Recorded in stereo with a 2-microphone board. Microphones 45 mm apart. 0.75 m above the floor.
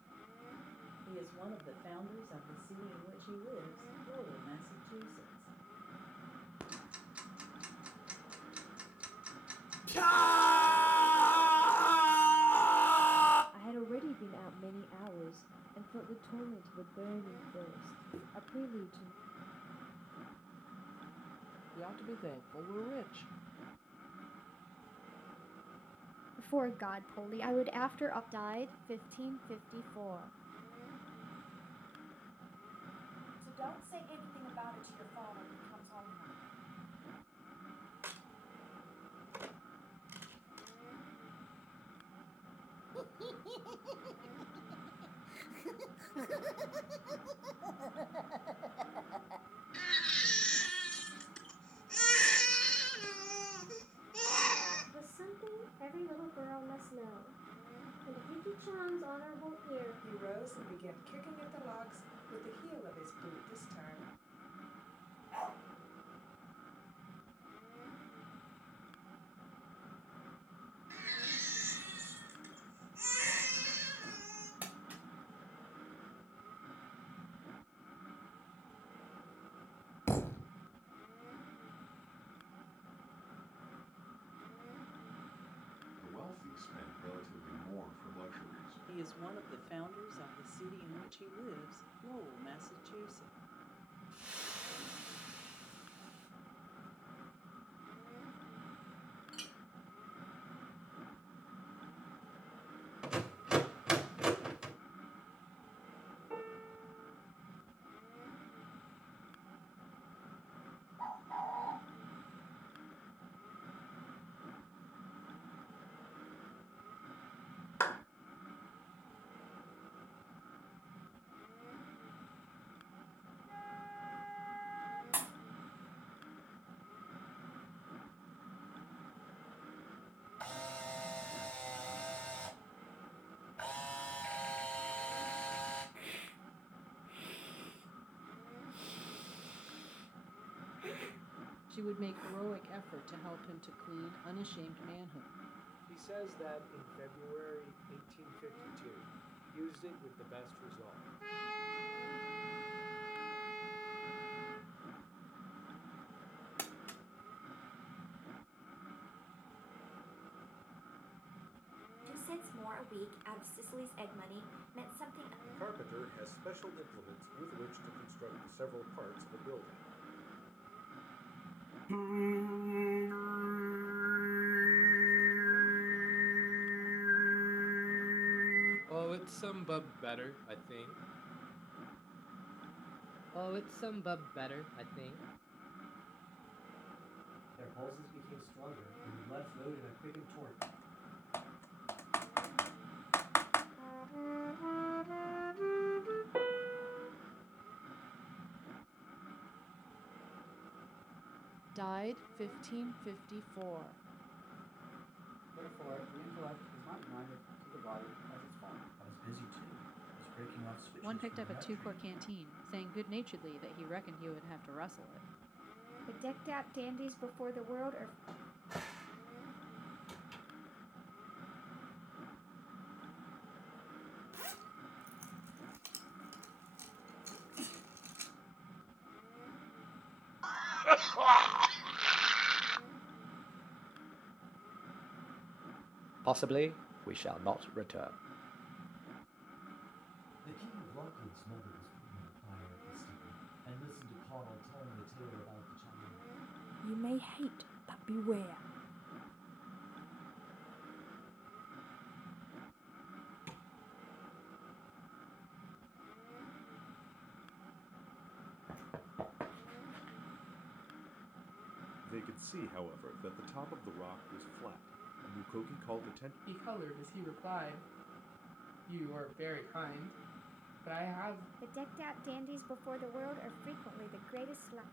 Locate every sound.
1.1 s a woman speaking: 40° right (ahead or behind), 3 m
6.6 s ticking: 30° right (ahead or behind), 1.9 m
9.9 s a scream: 50° left (ahead or behind), 2.5 m
13.5 s a woman speaking: 30° left (ahead or behind), 0.8 m
18.1 s a zipper: 50° left (ahead or behind), 3 m
21.8 s a woman speaking: 30° left (ahead or behind), 0.7 m
26.4 s a woman speaking: 35° left (ahead or behind), 1.1 m
28.3 s a woman speaking: 45° right (ahead or behind), 0.6 m
33.4 s a woman speaking: 45° right (ahead or behind), 4.5 m
38.0 s a crack: 60° right (ahead or behind), 1.8 m
43.0 s laughter: centre (ahead or behind), 1.2 m
49.7 s a baby crying: 15° left (ahead or behind), 3.5 m
54.9 s a woman speaking: 55° right (ahead or behind), 2 m
60.0 s a woman speaking: 5° left (ahead or behind), 5 m
65.3 s a dog barking: 25° right (ahead or behind), 6 m
70.9 s a baby crying: 70° right (ahead or behind), 4 m
74.6 s crumpling: 40° right (ahead or behind), 4 m
80.1 s a thud: 70° left (ahead or behind), 1.4 m
86.0 s a man speaking: 15° left (ahead or behind), 5.5 m
88.9 s a woman speaking: 15° right (ahead or behind), 1.8 m
94.1 s a splash: 20° right (ahead or behind), 6 m
99.3 s a clink: 5° right (ahead or behind), 5.5 m
103.0 s a rattle: 20° right (ahead or behind), 2.5 m
106.3 s a piano: 40° right (ahead or behind), 2 m
111.0 s a bird: 25° left (ahead or behind), 2.5 m
117.8 s a clap: 75° left (ahead or behind), 1.9 m
123.5 s a flute: 5° left (ahead or behind), 2.0 m
125.1 s a pop: 55° right (ahead or behind), 2.5 m
130.4 s a camera shutter: 30° left (ahead or behind), 5 m
135.9 s a hiss: 25° right (ahead or behind), 2.5 m
141.7 s a woman speaking: 30° right (ahead or behind), 0.8 m
145.9 s a man speaking: 10° right (ahead or behind), 2.5 m
151.2 s a trumpet: 10° left (ahead or behind), 4 m
156.6 s crumpling: 55° left (ahead or behind), 1.6 m
162.1 s a woman speaking: 45° right (ahead or behind), 2.5 m
165.4 s a man speaking: 75° right (ahead or behind), 2 m
171.9 s singing: 50° right (ahead or behind), 3.5 m
178.9 s a man speaking: 5° left (ahead or behind), 1.1 m
183.3 s a man speaking: 25° left (ahead or behind), 0.5 m
187.6 s a man speaking: 35° right (ahead or behind), 5.5 m
190.6 s typing on a keyboard: 70° left (ahead or behind), 0.6 m
193.8 s a flute: 15° left (ahead or behind), 0.8 m
196.3 s a piano: 50° right (ahead or behind), 1.7 m
201.8 s a woman speaking: 5° right (ahead or behind), 0.5 m
205.6 s a man speaking: 55° right (ahead or behind), 4.5 m
209.0 s a man speaking: 50° right (ahead or behind), 4.5 m
211.0 s a woman speaking: 20° right (ahead or behind), 0.7 m
216.1 s a woman speaking: 35° right (ahead or behind), 1.3 m
218.3 s a cupboard door: 5° right (ahead or behind), 0.8 m
224.3 s a zipper: 70° right (ahead or behind), 1.5 m
227.3 s a sneeze: 70° right (ahead or behind), 4.5 m
230.4 s a cough: 15° right (ahead or behind), 0.6 m
236.2 s a man speaking: 25° right (ahead or behind), 0.7 m
240.4 s a man speaking: 35° left (ahead or behind), 5 m
246.8 s a woman speaking: 45° right (ahead or behind), 0.5 m
253.5 s tapping: 60° right (ahead or behind), 4 m
258.7 s running footsteps: 30° right (ahead or behind), 3 m; by 260.2 s 35° right (ahead or behind), 4.5 m
262.0 s a man speaking: 45° right (ahead or behind), 0.7 m
266.5 s a woman speaking: 55° right (ahead or behind), 4 m
271.6 s a woman speaking: 45° right (ahead or behind), 0.8 m